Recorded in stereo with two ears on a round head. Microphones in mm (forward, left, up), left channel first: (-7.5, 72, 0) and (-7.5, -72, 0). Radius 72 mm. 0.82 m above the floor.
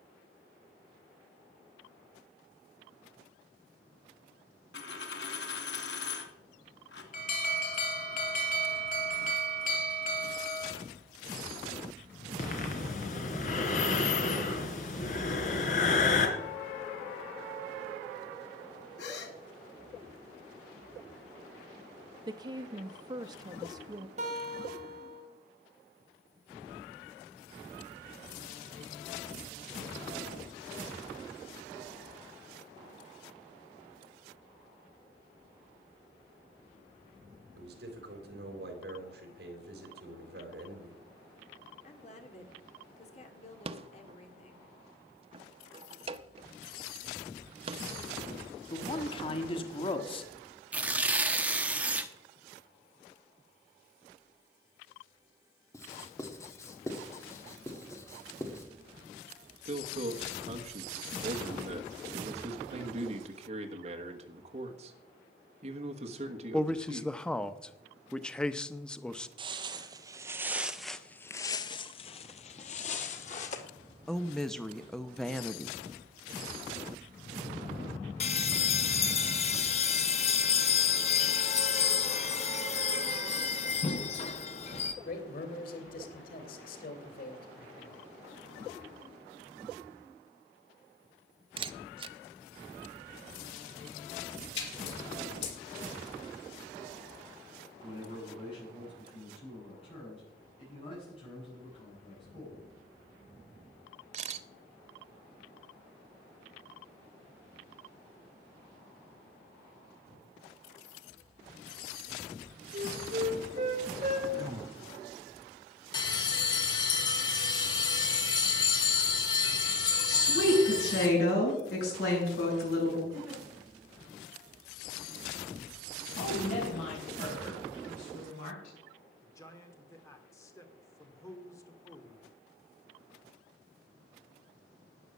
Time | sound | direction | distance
4.7 | a dropped coin | 80° left | 2.5 m
7.1 | an alarm | 55° left (ahead or behind) | 3 m
12.4 | breathing | 50° left (ahead or behind) | 2.5 m
19.0 | a gasp | 75° left (ahead or behind) | 2 m
22.3 | a woman speaking | 25° right (ahead or behind) | 0.5 m
24.2 | a guitar | 45° right (ahead or behind) | 5 m
37.5 | a man speaking | 65° right (ahead or behind) | 3.5 m
41.8 | a woman speaking | 40° left (ahead or behind) | 2.5 m
43.6 | a rattle | 35° right (ahead or behind) | 0.7 m
48.7 | a man speaking | 35° left (ahead or behind) | 1.5 m
50.7 | tearing paper | 10° right (ahead or behind) | 1.0 m
55.7 | writing | 20° left (ahead or behind) | 2 m
59.6 | a man speaking | 40° right (ahead or behind) | 1.4 m
66.5 | a man speaking | 5° left (ahead or behind) | 0.7 m
69.4 | footsteps | 30° right (ahead or behind) | 1.4 m
74.1 | a woman speaking | 5° left (ahead or behind) | 0.7 m
78.2 | a bell | 40° left (ahead or behind) | 1.0 m
85.0 | a man speaking | 60° left (ahead or behind) | 2.5 m
91.6 | a camera shutter | 35° right (ahead or behind) | 0.8 m
94.5 | a splash | 85° left | 4.5 m
97.8 | a man speaking | 35° left (ahead or behind) | 7.5 m
104.1 | a camera shutter | 45° right (ahead or behind) | 1.0 m
110.0 | a whoosh | 40° right (ahead or behind) | 6 m
112.7 | a flute | 45° right (ahead or behind) | 3 m
114.3 | a man speaking | 25° right (ahead or behind) | 1.0 m
115.9 | a bell | 25° left (ahead or behind) | 1.8 m
120.1 | a woman speaking | 60° left (ahead or behind) | 9 m
123.1 | a giggle | 15° right (ahead or behind) | 6.5 m
126.2 | a woman speaking | 50° left (ahead or behind) | 4.5 m
129.2 | a man speaking | 20° left (ahead or behind) | 1.9 m